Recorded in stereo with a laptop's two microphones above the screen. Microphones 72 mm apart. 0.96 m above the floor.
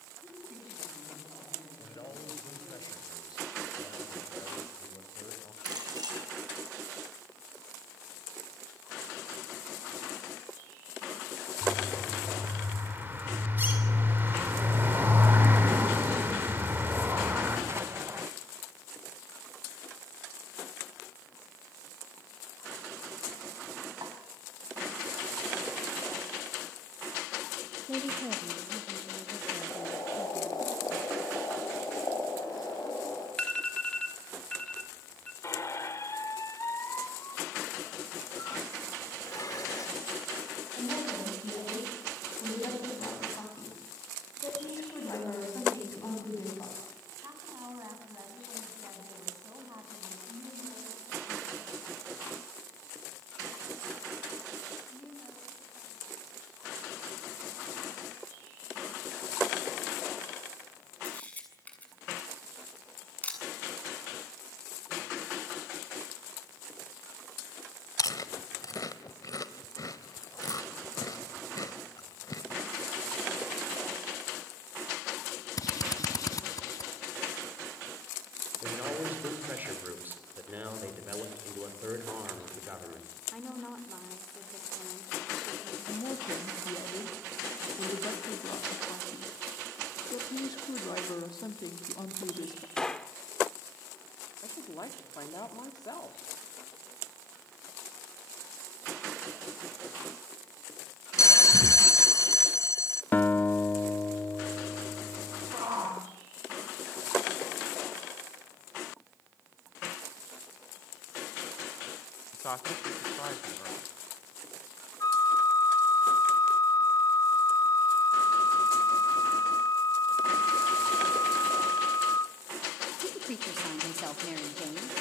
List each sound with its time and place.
0.2 s a woman speaking: centre (ahead or behind), 10 m
1.8 s a man speaking: 85° left, 4 m
5.6 s a clink: 75° right (ahead or behind), 6 m
11.6 s a bird: 30° right (ahead or behind), 3.5 m
17.7 s an explosion: 35° right (ahead or behind), 0.8 m
24.0 s a snare drum: 80° right, 5 m
27.9 s a woman speaking: 5° left (ahead or behind), 2 m
29.6 s boiling: 65° left (ahead or behind), 9 m
33.4 s an alarm: 15° left (ahead or behind), 3.5 m
35.4 s a squeak: 45° left (ahead or behind), 0.8 m
39.2 s dishes clattering: 55° left (ahead or behind), 2 m
40.8 s a woman speaking: 45° left (ahead or behind), 8 m
47.2 s a woman speaking: 45° right (ahead or behind), 8 m
50.3 s a woman speaking: 70° right (ahead or behind), 7.5 m
54.9 s a woman speaking: 15° left (ahead or behind), 6.5 m
61.0 s a camera shutter: 20° left (ahead or behind), 7.5 m
68.0 s chewing: 60° left (ahead or behind), 1.7 m
75.6 s a drill: 55° left (ahead or behind), 0.9 m
78.6 s a man speaking: 25° right (ahead or behind), 3 m
83.3 s a woman speaking: centre (ahead or behind), 3.5 m
85.9 s a woman speaking: 70° left (ahead or behind), 2 m
92.8 s a gunshot: 10° left (ahead or behind), 1.0 m
94.4 s a woman speaking: 65° left (ahead or behind), 2.5 m
101.2 s a bell: 45° left (ahead or behind), 0.5 m
103.1 s a guitar: 25° left (ahead or behind), 0.6 m
105.5 s a shout: 75° right (ahead or behind), 5 m
112.3 s a man speaking: 35° left (ahead or behind), 1.0 m
115.0 s a flute: 50° left (ahead or behind), 0.5 m
123.0 s a woman speaking: 5° left (ahead or behind), 1.7 m